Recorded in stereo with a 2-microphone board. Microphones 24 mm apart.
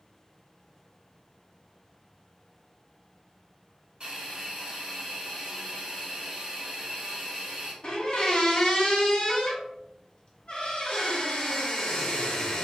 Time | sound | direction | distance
4.0 | a hiss | 45° right (ahead or behind) | 1.5 m
7.8 | a squeak | 40° left (ahead or behind) | 0.8 m